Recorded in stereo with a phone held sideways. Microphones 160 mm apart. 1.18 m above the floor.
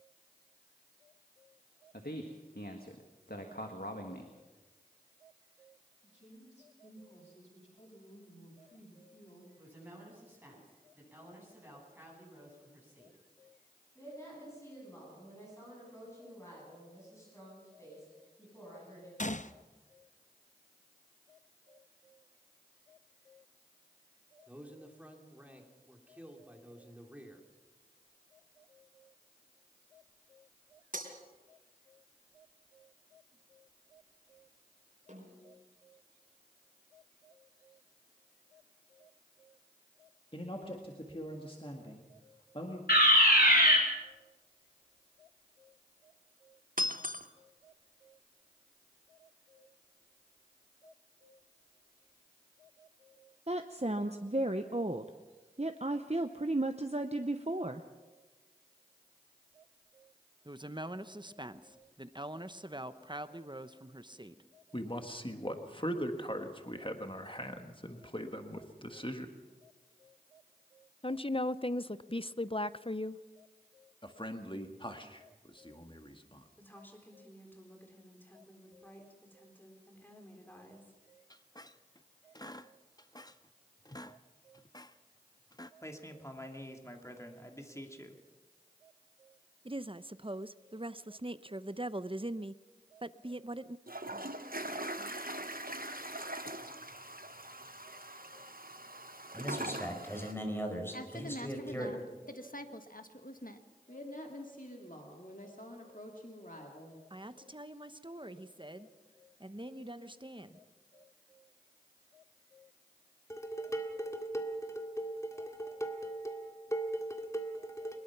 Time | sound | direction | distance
1.9 | a man speaking | 75° left (ahead or behind) | 1.6 m
6.0 | a woman speaking | 45° left (ahead or behind) | 9.5 m
9.6 | a woman speaking | 10° right (ahead or behind) | 9.5 m
13.9 | a woman speaking | 20° left (ahead or behind) | 9.5 m
19.2 | a gunshot | 55° left (ahead or behind) | 0.7 m
24.5 | a man speaking | 10° right (ahead or behind) | 2.5 m
30.9 | breaking glass | 65° right (ahead or behind) | 3 m
35.1 | a snare drum | 50° right (ahead or behind) | 5.5 m
40.3 | a man speaking | 35° left (ahead or behind) | 2.0 m
42.9 | a fire alarm | 75° left (ahead or behind) | 4 m
46.8 | breaking glass | 65° right (ahead or behind) | 1.2 m
53.5 | a woman speaking | 45° right (ahead or behind) | 0.8 m
60.5 | a woman speaking | 30° right (ahead or behind) | 0.9 m
64.7 | a man speaking | 35° left (ahead or behind) | 1.5 m
71.0 | a woman speaking | 35° left (ahead or behind) | 0.5 m
74.0 | a man speaking | 35° left (ahead or behind) | 1.6 m
76.6 | a woman speaking | 10° left (ahead or behind) | 4 m
81.3 | a squeak | 25° left (ahead or behind) | 0.6 m
85.8 | a man speaking | 20° left (ahead or behind) | 2.5 m
89.7 | a woman speaking | 35° right (ahead or behind) | 0.6 m
93.9 | a toilet flushing | 70° right (ahead or behind) | 1.0 m
99.3 | a man speaking | 15° left (ahead or behind) | 4.5 m
100.9 | a woman speaking | 60° left (ahead or behind) | 1.5 m
103.9 | a woman speaking | 60° left (ahead or behind) | 2 m
107.1 | a woman speaking | 30° right (ahead or behind) | 1.0 m
113.3 | dishes clattering | 20° left (ahead or behind) | 1.8 m